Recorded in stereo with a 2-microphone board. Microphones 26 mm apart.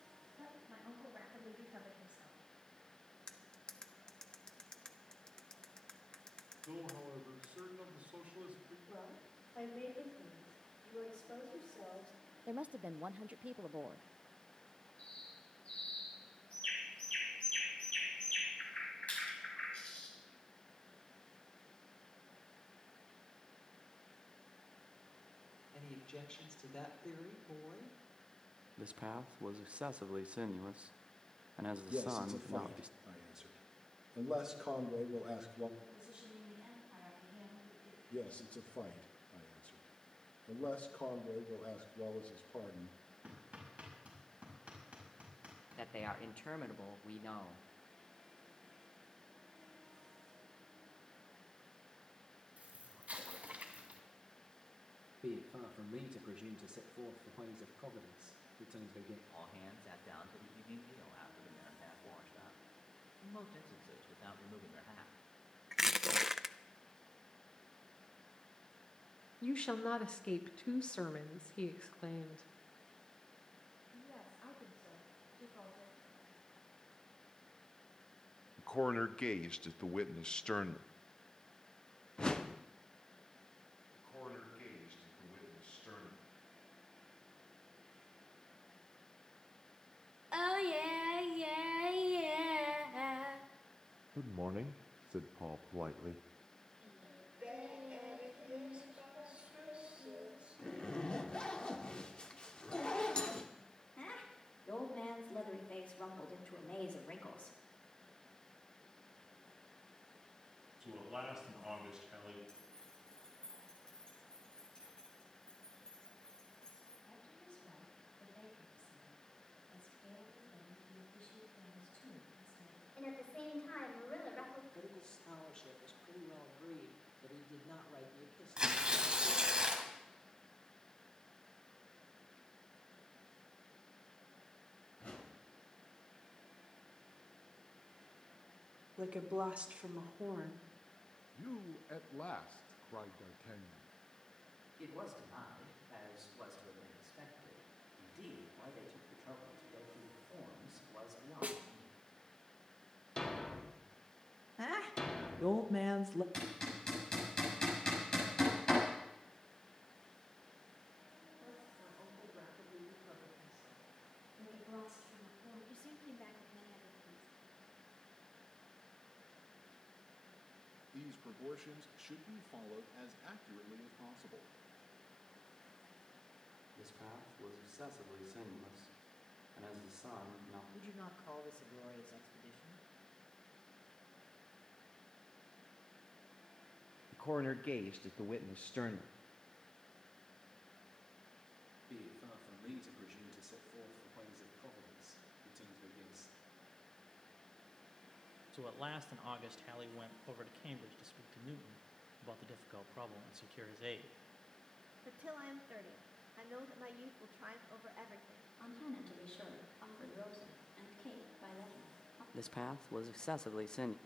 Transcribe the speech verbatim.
But my uncle rapidly recovered himself. Though, however, certain of the socialist people... Well, I made the things. You will expose yourselves. There must have been one hundred people aboard. Any objections to that theory, boy? This path was excessively sinuous, and as the yes, sun it's a could not be... I answered. Unless Conway will ask what... Positioning the Empire for him. Yes, it's a fight, I answered. Unless Conway will ask Wallace's pardon. That they are interminable, we know. Be it far from me to presume to set forth the ways of Providence, returned Vergil. All hands sat down to the evening meal after the men half washed up. In most instances, without removing their hat. You shall not escape two sermons, he exclaimed. Yes, I think so. He called it. The coroner gazed at the witness sternly. Good morning, said Paul politely. The old man's leathery face rumpled into a maze of wrinkles. So at last in August, Kelly. After his wife, the vacancy, as failed for him to appreciate Fanny's tomb instead. And at the same time, Marilla ruffled. Political scholarship was pretty well agreed, but he did not write the epistle. Like a blast from a horn. You at last, cried D'Artagnan. It was denied, as was to have been expected. Indeed, why they took the trouble to go through the forms was beyond me. Ah! The old man's look. Was my uncle rapidly recovered himself? Like a blast from a horn. He soon came back with many other things. These proportions should be followed as accurately as possible. This path was excessively sinuous, and as the sun not... Would you not call this a glorious expedition? The coroner gazed at the witness sternly. Be it far from me to presume to set forth the ways of Providence, returned Vergil. So at last in August, Halley went over to Cambridge to speak to Newton about the difficult problem and secure his aid. But till I am thirty, I know that my youth will triumph over everything. On Hannah, to be sure, offered Rosa, and Kate by letter. This path was excessively sinuous.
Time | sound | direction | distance
0.4 | a woman speaking | 55° right (ahead or behind) | 9 m
3.3 | cutlery clinking | 35° left (ahead or behind) | 1.1 m
6.7 | a man speaking | 85° right | 3 m
8.9 | a woman speaking | 50° left (ahead or behind) | 5 m
12.5 | a woman speaking | 65° right (ahead or behind) | 0.5 m
15.0 | a bird | 55° left (ahead or behind) | 4.5 m
19.1 | crushing | 70° left (ahead or behind) | 6 m
25.7 | a woman speaking | 45° left (ahead or behind) | 3.5 m
28.8 | a man speaking | 50° right (ahead or behind) | 0.7 m
31.9 | a man speaking | 25° right (ahead or behind) | 2.5 m
35.8 | a woman speaking | 40° right (ahead or behind) | 8.5 m
38.1 | a man speaking | 65° left (ahead or behind) | 1.6 m
43.2 | hammering | 60° right (ahead or behind) | 6 m
45.8 | a man speaking | 55° left (ahead or behind) | 1.1 m
52.6 | an explosion | 75° right (ahead or behind) | 3.5 m
55.2 | a man speaking | 50° right (ahead or behind) | 1.1 m
59.3 | a man speaking | 65° left (ahead or behind) | 1.9 m
65.7 | crushing | 10° right (ahead or behind) | 0.5 m
69.4 | a woman speaking | 50° left (ahead or behind) | 1.0 m
73.9 | a woman speaking | 75° left (ahead or behind) | 2.5 m
78.6 | a man speaking | 35° left (ahead or behind) | 0.6 m
82.2 | a whoosh | 35° left (ahead or behind) | 0.8 m
84.0 | a man speaking | 80° left | 5.5 m
90.3 | singing | 40° right (ahead or behind) | 1.1 m
94.2 | a man speaking | 55° right (ahead or behind) | 0.5 m
96.8 | singing | 60° right (ahead or behind) | 1.9 m
100.6 | a zipper | 40° left (ahead or behind) | 1.4 m
104.0 | a woman speaking | 85° left | 4 m
110.8 | a man speaking | 20° right (ahead or behind) | 7 m
112.5 | keys jangling | 35° left (ahead or behind) | 7 m
117.1 | a woman speaking | 75° left (ahead or behind) | 9.5 m
123.0 | a woman speaking | 60° left (ahead or behind) | 7 m
124.7 | a woman speaking | 45° left (ahead or behind) | 3 m
128.6 | tearing paper | 35° right (ahead or behind) | 2.5 m
135.0 | a whoosh | 65° left (ahead or behind) | 3 m
139.0 | a woman speaking | 60° right (ahead or behind) | 1.8 m
141.3 | a man speaking | 55° left (ahead or behind) | 0.7 m
144.8 | a man speaking | 10° right (ahead or behind) | 3.5 m
151.4 | a snare drum | 85° right | 1.2 m
153.2 | a thud | 30° left (ahead or behind) | 1.5 m
154.6 | a woman speaking | 5° left (ahead or behind) | 1.3 m
156.3 | hammering | 30° left (ahead or behind) | 7 m
161.4 | a woman speaking | 10° right (ahead or behind) | 3.5 m
164.4 | a woman speaking | 5° right (ahead or behind) | 6 m
165.7 | a woman speaking | 50° left (ahead or behind) | 2.5 m
170.9 | a man speaking | 15° right (ahead or behind) | 1.3 m
176.8 | a man speaking | 20° right (ahead or behind) | 3.5 m
180.7 | a man speaking | 50° left (ahead or behind) | 1.9 m
187.1 | a man speaking | 70° left (ahead or behind) | 0.6 m
191.9 | a man speaking | 10° right (ahead or behind) | 3 m
198.5 | a man speaking | 20° right (ahead or behind) | 0.8 m
205.1 | a woman speaking | 70° right (ahead or behind) | 1.2 m
208.6 | a woman speaking | 45° left (ahead or behind) | 3.5 m
212.3 | a man speaking | 25° left (ahead or behind) | 0.5 m